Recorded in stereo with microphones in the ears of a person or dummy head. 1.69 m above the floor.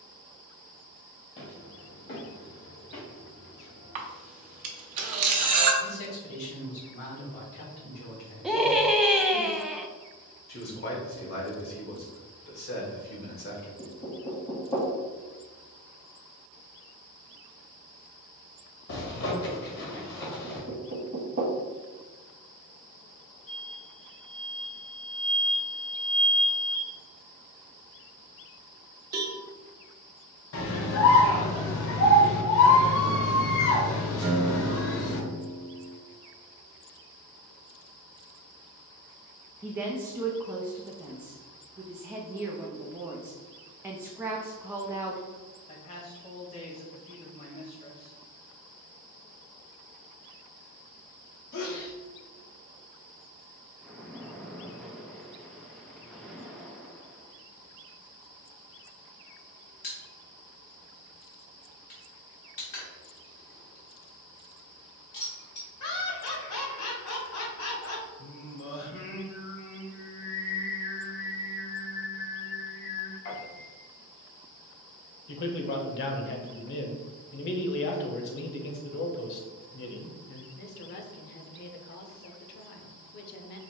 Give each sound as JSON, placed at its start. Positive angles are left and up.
{"t": 1.4, "sound": "footsteps", "side_deg": 30, "distance_m": 1.9}
{"t": 4.0, "sound": "a camera shutter", "side_deg": -40, "distance_m": 0.8}
{"t": 5.8, "sound": "a man speaking", "side_deg": 55, "distance_m": 1.8}
{"t": 8.4, "sound": "a scream", "side_deg": 0, "distance_m": 0.5}
{"t": 10.5, "sound": "a man speaking", "side_deg": 55, "distance_m": 1.4}
{"t": 13.8, "sound": "knocking", "side_deg": 15, "distance_m": 0.8}
{"t": 18.9, "sound": "a zipper", "side_deg": 70, "distance_m": 1.7}
{"t": 20.4, "sound": "knocking", "side_deg": -30, "distance_m": 0.7}
{"t": 23.5, "sound": "an explosion", "side_deg": 50, "distance_m": 1.4}
{"t": 29.1, "sound": "a cowbell", "side_deg": -20, "distance_m": 0.7}
{"t": 30.5, "sound": "a scream", "side_deg": 70, "distance_m": 1.2}
{"t": 34.2, "sound": "a guitar", "side_deg": -40, "distance_m": 1.4}
{"t": 39.6, "sound": "a woman speaking", "side_deg": -10, "distance_m": 0.5}
{"t": 45.7, "sound": "a man speaking", "side_deg": 40, "distance_m": 1.3}
{"t": 51.5, "sound": "a sneeze", "side_deg": 70, "distance_m": 1.5}
{"t": 53.8, "sound": "a splash", "side_deg": 0, "distance_m": 0.6}
{"t": 59.8, "sound": "a pop", "side_deg": 35, "distance_m": 1.5}
{"t": 65.8, "sound": "laughter", "side_deg": 85, "distance_m": 1.7}
{"t": 68.2, "sound": "singing", "side_deg": 60, "distance_m": 0.9}
{"t": 73.2, "sound": "a piano", "side_deg": 75, "distance_m": 1.7}
{"t": 75.3, "sound": "a man speaking", "side_deg": 60, "distance_m": 0.9}
{"t": 80.5, "sound": "a woman speaking", "side_deg": 55, "distance_m": 0.7}